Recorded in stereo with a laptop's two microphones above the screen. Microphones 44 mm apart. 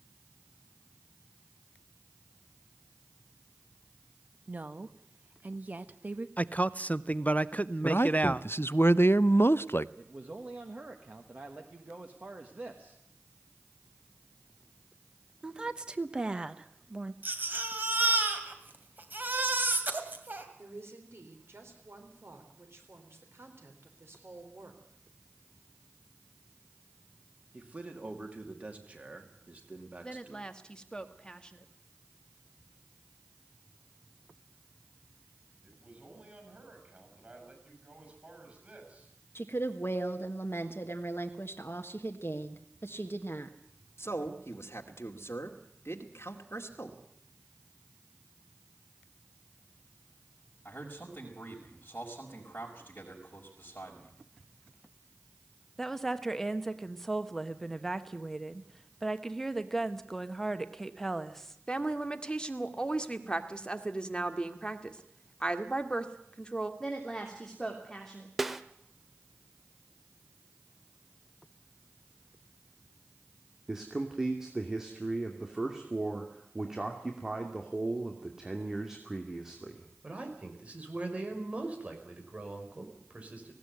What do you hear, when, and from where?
4.5 s a woman speaking: 35° right (ahead or behind), 1.0 m
6.4 s a man speaking: 35° left (ahead or behind), 0.6 m
7.8 s a man speaking: 60° left (ahead or behind), 0.6 m
10.0 s a man speaking: 35° right (ahead or behind), 1.4 m
15.4 s a woman speaking: 20° right (ahead or behind), 1.0 m
17.2 s a baby crying: 45° right (ahead or behind), 2 m
20.6 s a woman speaking: 65° right (ahead or behind), 4 m
27.5 s a man speaking: 30° right (ahead or behind), 2.5 m
30.0 s a woman speaking: 15° left (ahead or behind), 2 m
35.6 s a man speaking: 35° right (ahead or behind), 7 m
39.4 s a woman speaking: 60° left (ahead or behind), 1.3 m
44.0 s a man speaking: 65° left (ahead or behind), 2.5 m
50.6 s a man speaking: 40° left (ahead or behind), 6 m
55.8 s a woman speaking: 10° left (ahead or behind), 1.1 m
61.7 s a woman speaking: 20° left (ahead or behind), 2 m
66.8 s a woman speaking: 10° left (ahead or behind), 3.5 m
68.4 s a snare drum: 5° right (ahead or behind), 1.1 m
73.7 s a man speaking: 10° right (ahead or behind), 2.5 m
80.0 s a man speaking: 30° right (ahead or behind), 5.5 m